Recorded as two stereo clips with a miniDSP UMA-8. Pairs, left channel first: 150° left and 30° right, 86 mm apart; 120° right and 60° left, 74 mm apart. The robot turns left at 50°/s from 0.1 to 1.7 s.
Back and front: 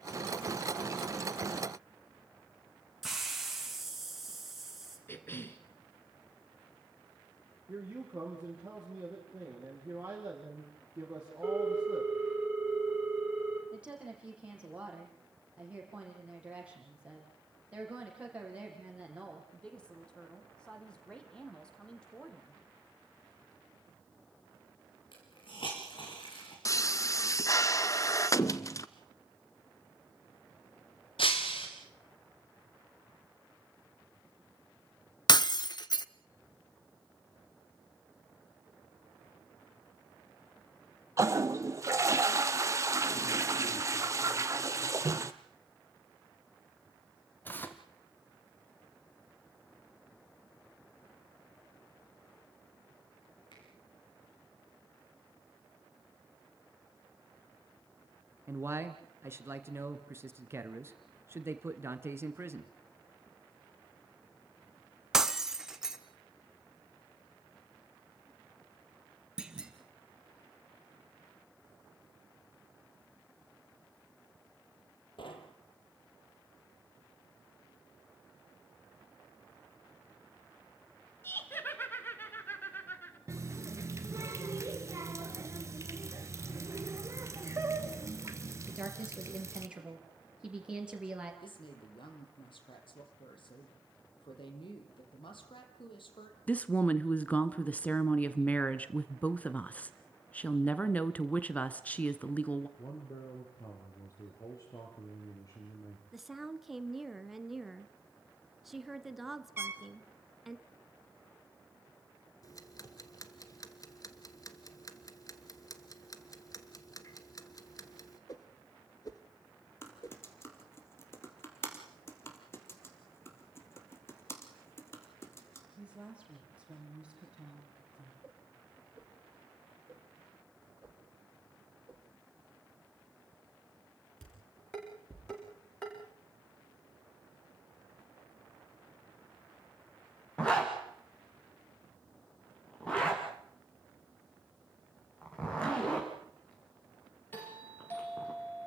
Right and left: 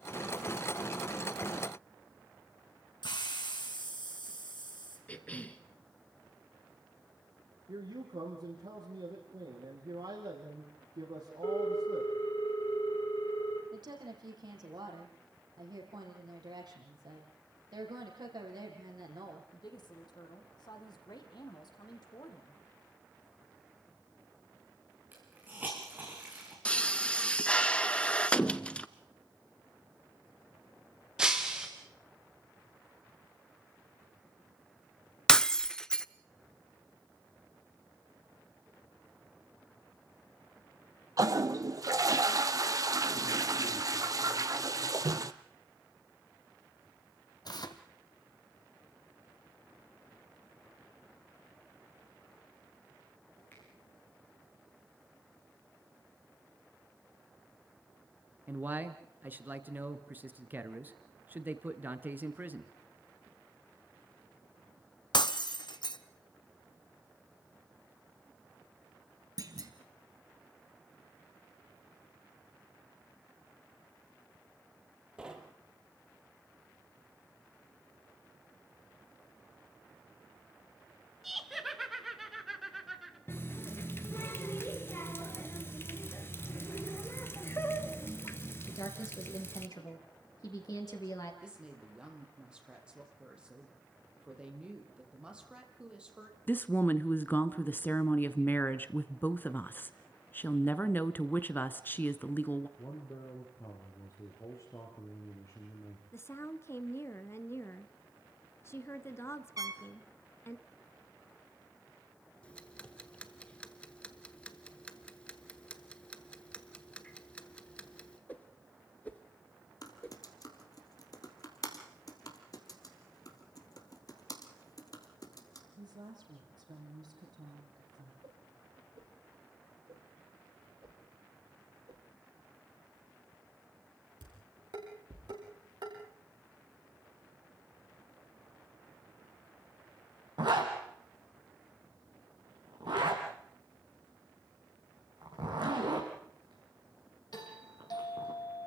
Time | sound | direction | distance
3.0 | a hiss | 115° right | 2.5 m
5.1 | a cough | 170° right | 1.7 m
7.7 | a man speaking | 40° left | 6.5 m
11.4 | a ringtone | 105° right | 4 m
13.7 | a woman speaking | 45° left | 7 m
19.5 | a woman speaking | 130° right | 4.5 m
25.1 | a hiss | 125° left | 6 m
26.6 | a pop | 175° left | 0.7 m
31.2 | breaking glass | 140° left | 3 m
35.3 | breaking glass | 160° left | 0.5 m
41.2 | a toilet flushing | 25° left | 1.0 m
47.5 | tearing paper | 140° right | 1.6 m
53.5 | a finger snap | 175° left | 8.5 m
58.5 | a man speaking | 10° left | 1.8 m
65.1 | breaking glass | 115° right | 1.1 m
69.4 | a clunk | 50° left | 2.5 m
75.2 | knocking | 140° left | 3 m
81.2 | laughter | 145° left | 1.6 m
83.3 | a running tap | 75° right | 1.4 m
88.7 | a woman speaking | 105° right | 3 m
91.4 | a woman speaking | 135° left | 4.5 m
96.5 | a woman speaking | 150° right | 1.2 m
102.8 | a man speaking | 165° right | 4 m
106.1 | a woman speaking | 115° right | 1.3 m
109.6 | a trumpet | 30° left | 1.2 m
112.4 | ticking | 170° left | 1.6 m
118.3 | a whoosh | 175° left | 1.2 m
119.8 | typing on a keyboard | 150° right | 2.5 m
125.8 | a woman speaking | 45° left | 7 m
128.2 | a whoosh | 45° left | 8 m
134.2 | dishes clattering | 70° left | 8 m
140.4 | a zipper | 75° left | 5.5 m
147.3 | a doorbell | 145° right | 5.5 m